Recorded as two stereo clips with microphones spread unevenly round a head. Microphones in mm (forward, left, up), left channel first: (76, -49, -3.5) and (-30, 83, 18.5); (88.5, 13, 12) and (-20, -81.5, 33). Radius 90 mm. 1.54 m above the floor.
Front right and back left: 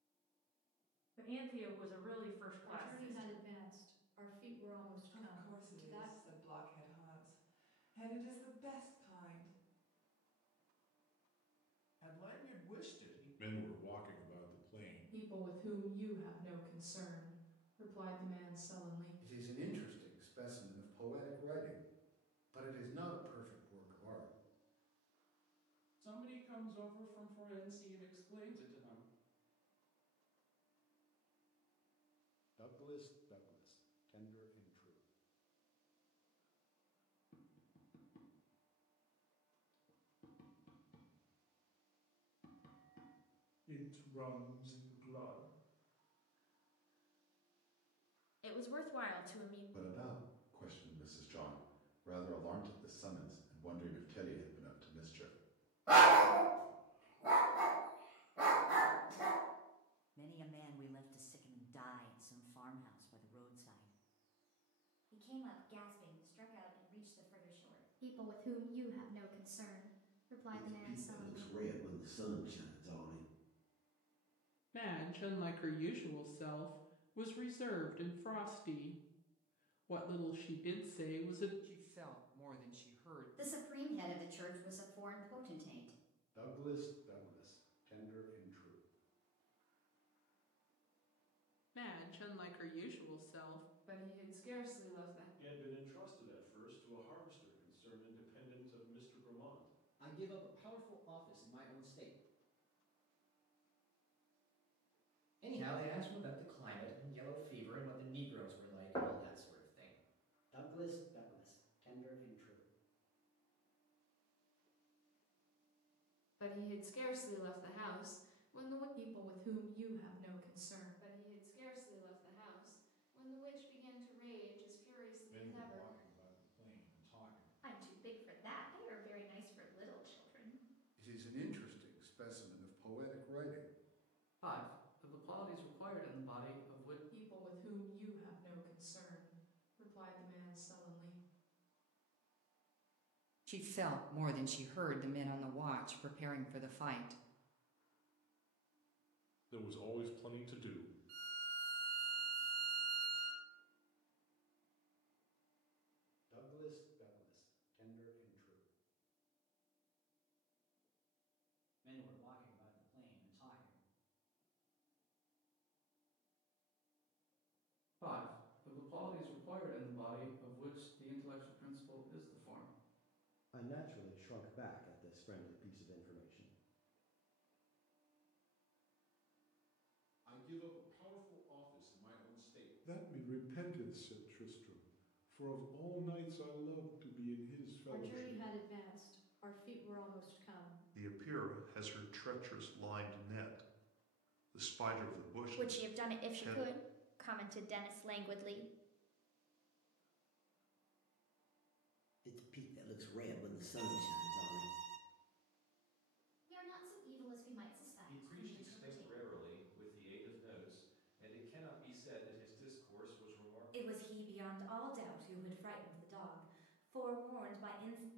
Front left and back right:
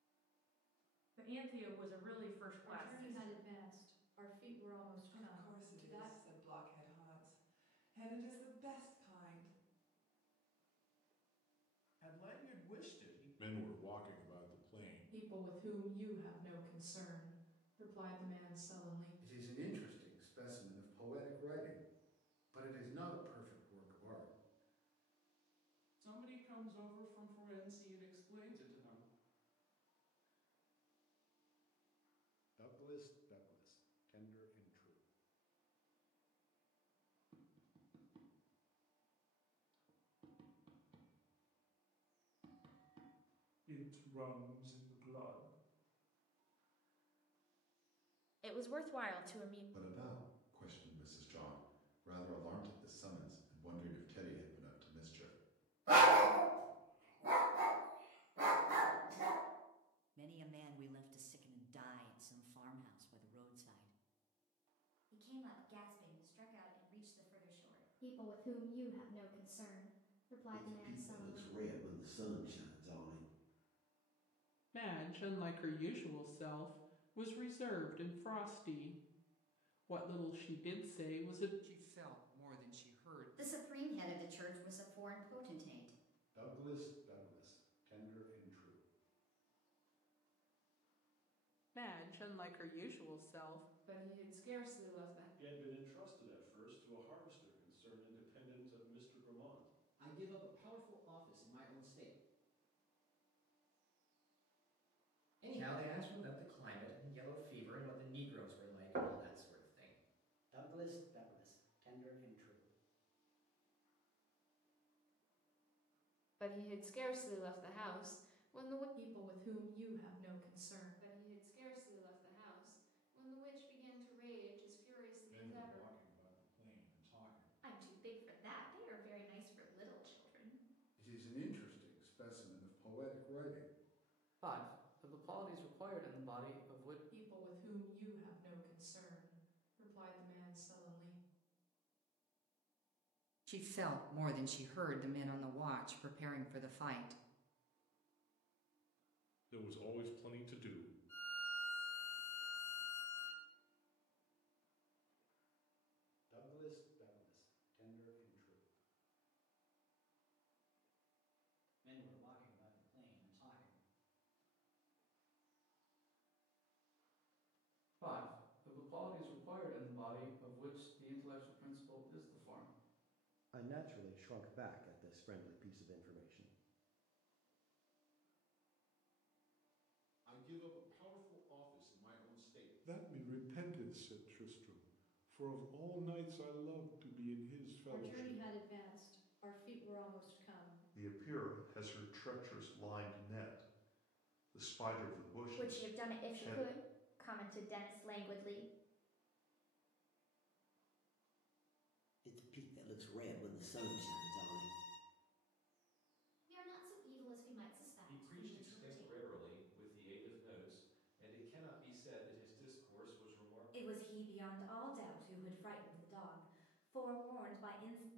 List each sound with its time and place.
1.2 s a woman speaking: 130° right, 2.0 m; by 3.4 s 170° left, 1.5 m
2.6 s a woman speaking: straight behind, 1.7 m
5.1 s a woman speaking: 110° right, 3 m
12.0 s a woman speaking: 5° left, 1.8 m
13.4 s a man speaking: 15° right, 1.1 m
15.1 s a woman speaking: 155° right, 3 m
19.2 s a man speaking: 175° right, 1.7 m
26.0 s a woman speaking: 115° right, 3.5 m
32.6 s a man speaking: 10° left, 0.8 m
37.3 s tapping: 100° right, 0.7 m
43.7 s a woman speaking: 120° right, 1.7 m
48.4 s a woman speaking: 50° right, 0.8 m
49.7 s a man speaking: 135° right, 2.5 m
55.9 s a dog barking: 155° right, 2 m
60.2 s a man speaking: 135° right, 0.6 m
65.1 s a woman speaking: 135° right, 1.9 m
68.0 s a woman speaking: 110° left, 1.0 m
70.5 s a man speaking: 130° right, 2 m
74.7 s a woman speaking: 5° right, 0.6 m
81.6 s a woman speaking: 145° right, 0.8 m
83.4 s a woman speaking: 150° right, 1.5 m
86.3 s a man speaking: 130° right, 3.5 m
91.8 s a woman speaking: 35° right, 0.7 m
93.9 s a woman speaking: 145° right, 1.9 m
95.4 s a man speaking: 120° right, 2.5 m
100.0 s a man speaking: 115° right, 3.5 m
105.4 s a man speaking: 165° right, 2.5 m
109.0 s knocking: 125° right, 1.1 m
110.5 s a man speaking: 115° right, 2.5 m
116.4 s a woman speaking: 45° right, 1.1 m
119.0 s a woman speaking: 175° left, 1.1 m
121.0 s a woman speaking: 125° right, 3 m
125.3 s a man speaking: 130° right, 3 m
127.6 s a woman speaking: 130° right, 2 m
131.0 s a man speaking: 105° left, 1.2 m
134.4 s a man speaking: 75° right, 1.2 m
137.1 s a woman speaking: 120° right, 3.5 m
143.5 s a woman speaking: 175° right, 0.5 m
149.5 s a man speaking: 15° left, 0.9 m
151.1 s a violin: 125° left, 1.0 m
156.3 s a man speaking: 15° left, 1.5 m
161.8 s a man speaking: 155° right, 2 m
168.0 s a man speaking: 130° right, 1.8 m
173.5 s a man speaking: 110° right, 0.5 m
180.2 s a man speaking: 155° right, 3 m
182.8 s a man speaking: 100° right, 1.0 m
187.9 s a woman speaking: 10° left, 1.5 m
190.9 s a man speaking: 110° left, 1.0 m
195.6 s a woman speaking: 125° left, 0.6 m
202.2 s a man speaking: 10° right, 1.1 m
203.8 s a violin: 75° left, 0.6 m
206.5 s a woman speaking: 155° right, 3 m
208.1 s a man speaking: 155° right, 3 m
213.7 s a woman speaking: 105° left, 1.4 m